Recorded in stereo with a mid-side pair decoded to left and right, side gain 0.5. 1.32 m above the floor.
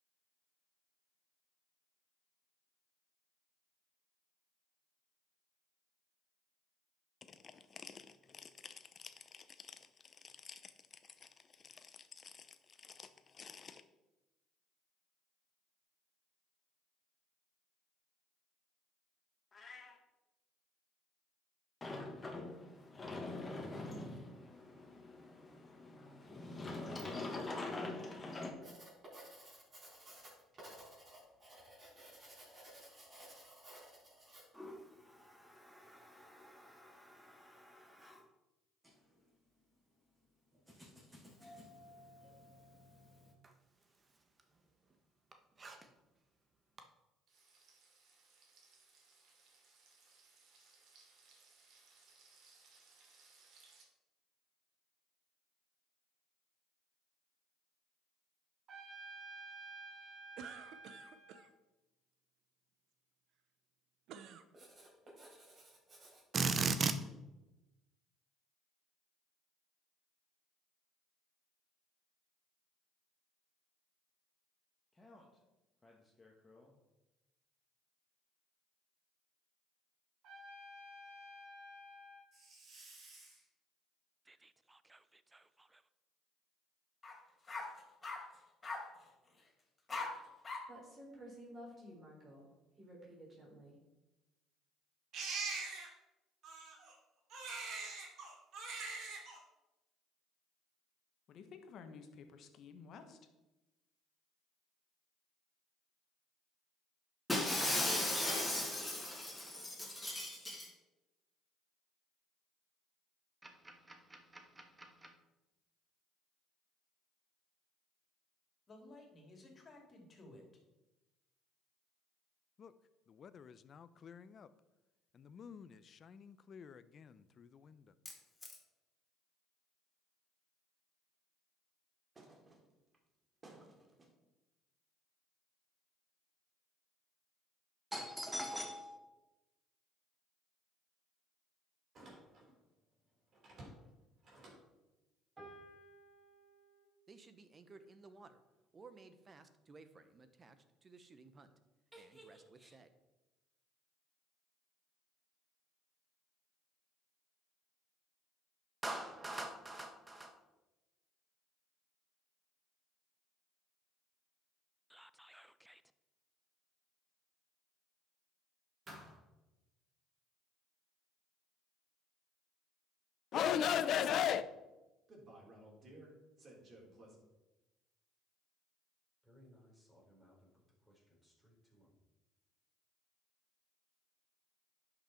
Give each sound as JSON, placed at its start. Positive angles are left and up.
{"t": 7.2, "sound": "crushing", "azimuth_deg": 35, "distance_m": 0.7}
{"t": 19.5, "sound": "a cat meowing", "azimuth_deg": 30, "distance_m": 1.7}
{"t": 21.8, "sound": "a sliding door", "azimuth_deg": 20, "distance_m": 1.7}
{"t": 28.6, "sound": "writing", "azimuth_deg": -35, "distance_m": 5.5}
{"t": 34.5, "sound": "a toilet flushing", "azimuth_deg": -5, "distance_m": 2.5}
{"t": 38.8, "sound": "footsteps", "azimuth_deg": -15, "distance_m": 5.0}
{"t": 41.2, "sound": "a doorbell", "azimuth_deg": 15, "distance_m": 3.0}
{"t": 43.4, "sound": "writing", "azimuth_deg": -30, "distance_m": 1.2}
{"t": 45.8, "sound": "chopping", "azimuth_deg": -15, "distance_m": 1.4}
{"t": 47.3, "sound": "frying", "azimuth_deg": -65, "distance_m": 2.5}
{"t": 58.7, "sound": "a trumpet", "azimuth_deg": -55, "distance_m": 1.9}
{"t": 60.4, "sound": "a cough", "azimuth_deg": -70, "distance_m": 0.7}
{"t": 64.5, "sound": "writing", "azimuth_deg": -40, "distance_m": 3.5}
{"t": 66.3, "sound": "a drill", "azimuth_deg": -40, "distance_m": 0.7}
{"t": 74.9, "sound": "a man speaking", "azimuth_deg": 15, "distance_m": 1.7}
{"t": 80.2, "sound": "a trumpet", "azimuth_deg": -65, "distance_m": 3.0}
{"t": 82.3, "sound": "a hiss", "azimuth_deg": -50, "distance_m": 4.5}
{"t": 84.2, "sound": "whispering", "azimuth_deg": -20, "distance_m": 0.6}
{"t": 87.0, "sound": "a dog barking", "azimuth_deg": 25, "distance_m": 3.0}
{"t": 90.7, "sound": "a woman speaking", "azimuth_deg": -35, "distance_m": 3.5}
{"t": 95.1, "sound": "a baby crying", "azimuth_deg": -65, "distance_m": 2.0}
{"t": 101.3, "sound": "a woman speaking", "azimuth_deg": 60, "distance_m": 1.3}
{"t": 107.3, "sound": "breaking glass", "azimuth_deg": 5, "distance_m": 4.0}
{"t": 113.4, "sound": "ticking", "azimuth_deg": -20, "distance_m": 1.2}
{"t": 118.7, "sound": "a man speaking", "azimuth_deg": 35, "distance_m": 3.0}
{"t": 122.6, "sound": "a man speaking", "azimuth_deg": 45, "distance_m": 0.5}
{"t": 128.1, "sound": "a camera shutter", "azimuth_deg": 20, "distance_m": 2.0}
{"t": 132.2, "sound": "a thud", "azimuth_deg": -30, "distance_m": 1.9}
{"t": 137.9, "sound": "a doorbell", "azimuth_deg": -10, "distance_m": 1.4}
{"t": 141.9, "sound": "a door slam", "azimuth_deg": -50, "distance_m": 4.5}
{"t": 145.4, "sound": "a piano", "azimuth_deg": -25, "distance_m": 4.5}
{"t": 147.1, "sound": "a man speaking", "azimuth_deg": -35, "distance_m": 1.0}
{"t": 151.9, "sound": "a giggle", "azimuth_deg": -15, "distance_m": 1.8}
{"t": 158.8, "sound": "a clap", "azimuth_deg": -20, "distance_m": 1.4}
{"t": 164.9, "sound": "whispering", "azimuth_deg": -5, "distance_m": 0.6}
{"t": 168.9, "sound": "a thud", "azimuth_deg": -35, "distance_m": 4.5}
{"t": 173.3, "sound": "a shout", "azimuth_deg": 55, "distance_m": 0.6}
{"t": 175.1, "sound": "a man speaking", "azimuth_deg": -40, "distance_m": 4.5}
{"t": 179.2, "sound": "a man speaking", "azimuth_deg": -10, "distance_m": 4.5}